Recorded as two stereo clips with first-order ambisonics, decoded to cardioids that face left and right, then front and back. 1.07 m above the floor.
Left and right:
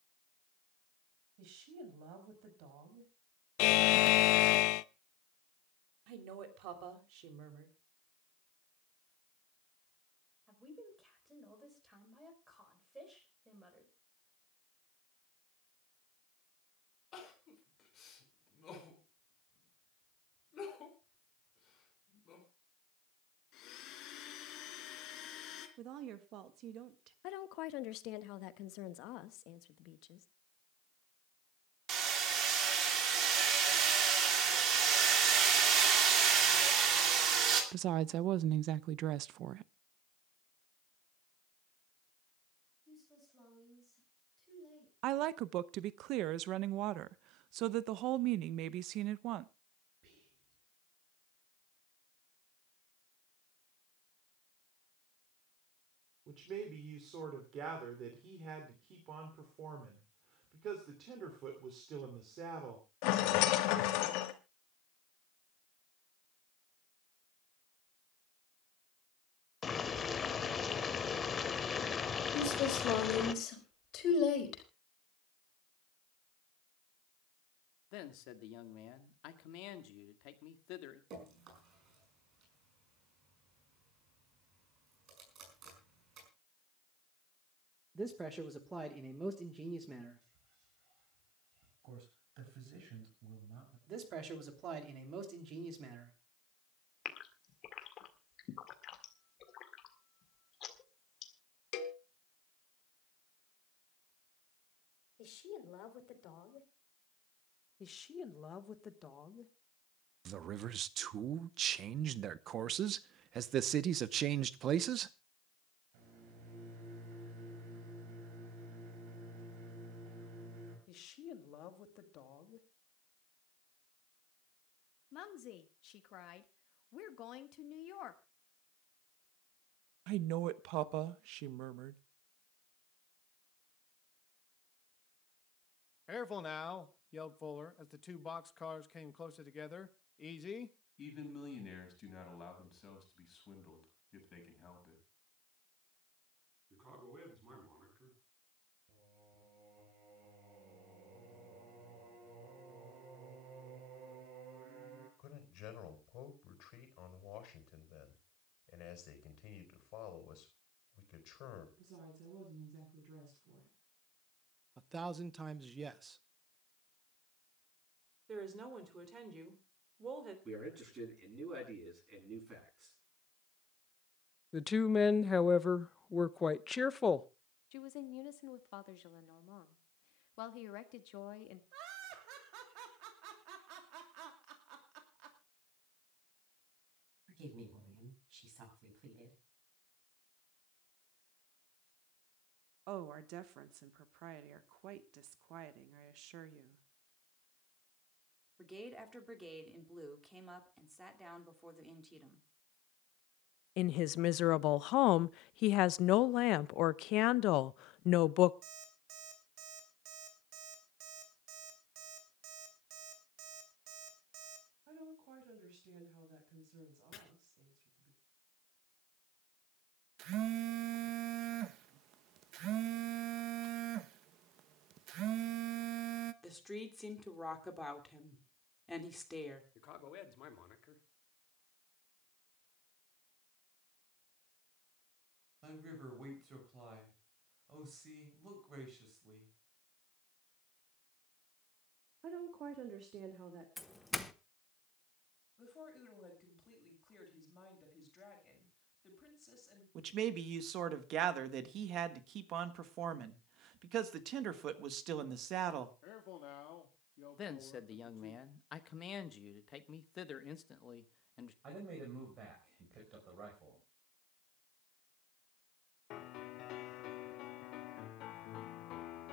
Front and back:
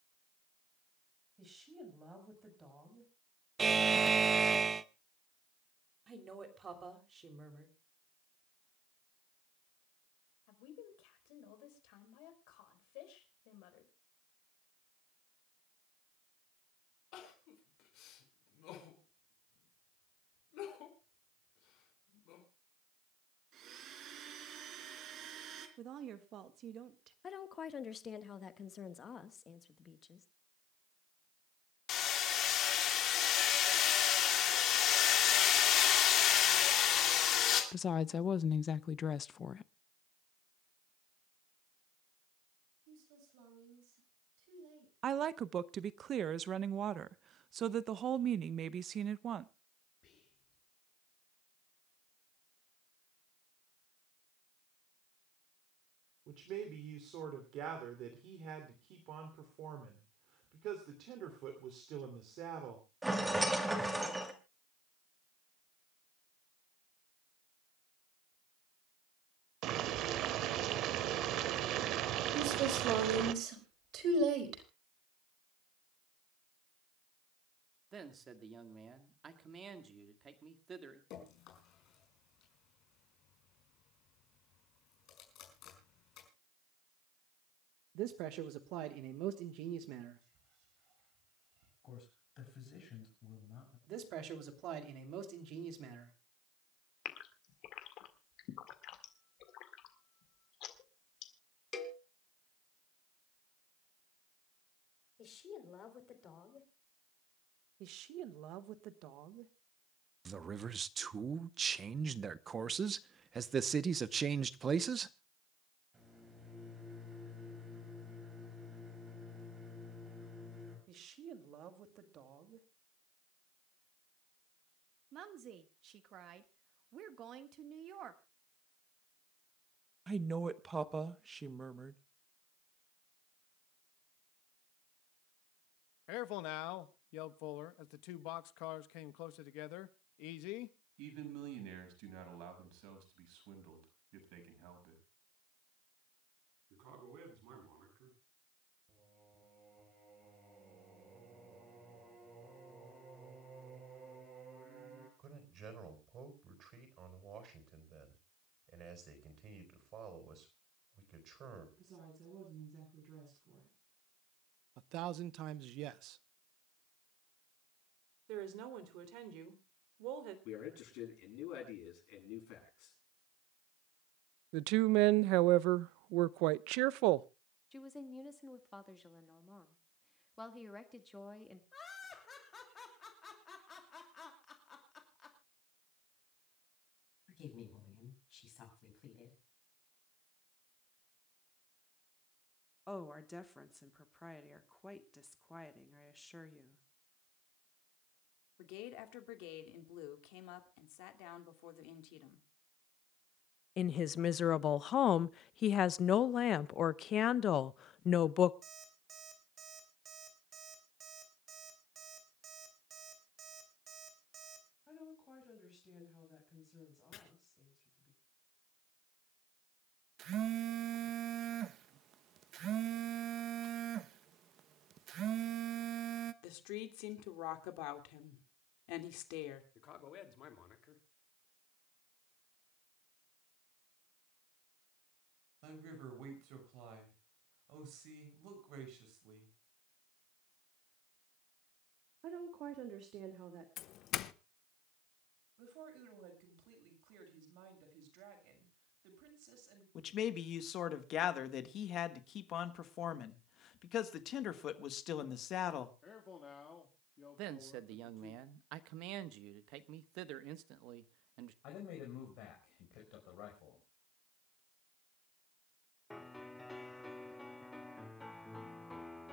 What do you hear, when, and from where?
1.4 s a woman speaking: 100° right, 6 m
3.6 s a buzzer: 105° left, 0.6 m
6.1 s a woman speaking: 110° right, 3 m
10.5 s a woman speaking: 10° right, 4.5 m
17.1 s crying: 30° left, 5 m
23.5 s a blender: 130° left, 3 m
25.8 s a woman speaking: 130° right, 1.6 m
27.2 s a woman speaking: 65° left, 1.4 m
31.9 s hammering: 45° right, 2.5 m
37.7 s a woman speaking: 60° right, 0.5 m
42.9 s a woman speaking: 175° right, 7.5 m
45.0 s a woman speaking: 120° right, 0.6 m
50.0 s whispering: 50° right, 6.5 m
56.3 s a man speaking: 140° right, 3 m
63.0 s a rattle: 95° left, 2.5 m
69.6 s boiling: 155° left, 1.1 m
72.3 s a woman speaking: 135° left, 4.5 m
77.9 s a man speaking: 110° left, 1.8 m
81.1 s dripping: 40° right, 5.5 m
88.0 s a man speaking: 165° right, 1.3 m
90.2 s whispering: 140° right, 9 m
91.8 s a man speaking: 60° right, 8.5 m
93.9 s a man speaking: 135° right, 3 m
97.0 s a gasp: 35° left, 1.8 m
101.7 s a cowbell: 65° left, 1.6 m
105.2 s a woman speaking: 55° left, 3.5 m
107.8 s a woman speaking: 155° left, 1.3 m
110.2 s a man speaking: 120° right, 0.7 m
115.9 s a microwave: 105° right, 4 m
120.9 s a woman speaking: 130° left, 2.5 m
125.1 s a woman speaking: 130° left, 1.5 m
130.1 s a woman speaking: 105° right, 0.9 m
136.1 s a man speaking: 20° left, 1.0 m
141.0 s a man speaking: 160° left, 5.5 m
146.7 s a man speaking: 155° right, 8.5 m
148.9 s singing: 120° right, 6 m
155.2 s a man speaking: 125° left, 4 m
161.8 s a woman speaking: 125° right, 9.5 m
164.8 s a man speaking: 160° right, 0.7 m
168.3 s a woman speaking: 155° right, 3 m
170.4 s a man speaking: 25° right, 8.5 m
174.5 s a woman speaking: 165° left, 0.5 m
177.7 s a woman speaking: 80° left, 1.7 m
181.7 s laughter: 70° right, 2.5 m
187.3 s a woman speaking: 50° right, 6 m
192.9 s a woman speaking: 80° right, 1.1 m
198.6 s a woman speaking: 10° right, 2.5 m
203.8 s a woman speaking: 55° left, 0.5 m
208.6 s an alarm clock: 115° right, 3 m
214.9 s a woman speaking: 75° right, 6 m
217.1 s chopping: 40° left, 4 m
220.2 s a phone buzzing: 130° right, 0.7 m
226.4 s a woman speaking: 5° left, 2.5 m
229.8 s a man speaking: 50° left, 2.5 m
235.6 s a man speaking: 150° right, 7 m
242.2 s a woman speaking: 140° right, 2 m
243.8 s a doorbell: 5° left, 1.0 m
245.6 s a woman speaking: 160° left, 7 m
249.9 s a man speaking: 50° right, 1.4 m
256.0 s a man speaking: 65° left, 1.8 m
257.4 s a man speaking: 155° left, 1.1 m
261.6 s a man speaking: 35° right, 4.5 m
266.1 s a piano: 85° left, 0.9 m